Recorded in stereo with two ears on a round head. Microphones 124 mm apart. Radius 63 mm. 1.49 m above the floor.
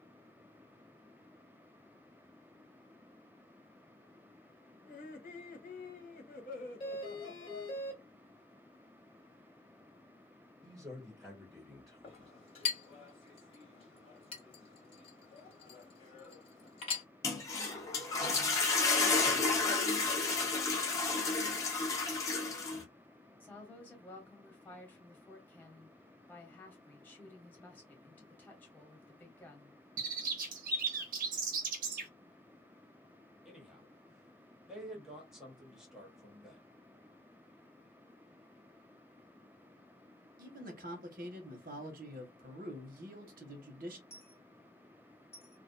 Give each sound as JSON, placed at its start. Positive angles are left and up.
{"t": 4.9, "sound": "laughter", "side_deg": 65, "distance_m": 1.0}
{"t": 6.8, "sound": "a doorbell", "side_deg": 40, "distance_m": 1.1}
{"t": 10.6, "sound": "a man speaking", "side_deg": 0, "distance_m": 0.9}
{"t": 12.0, "sound": "a clink", "side_deg": 45, "distance_m": 1.4}
{"t": 17.2, "sound": "a toilet flushing", "side_deg": 20, "distance_m": 0.7}
{"t": 23.4, "sound": "a woman speaking", "side_deg": 10, "distance_m": 1.0}
{"t": 30.0, "sound": "a bird", "side_deg": -60, "distance_m": 0.6}
{"t": 33.5, "sound": "a man speaking", "side_deg": -5, "distance_m": 1.1}
{"t": 40.4, "sound": "a man speaking", "side_deg": -65, "distance_m": 0.8}
{"t": 44.1, "sound": "a dropped coin", "side_deg": 20, "distance_m": 1.1}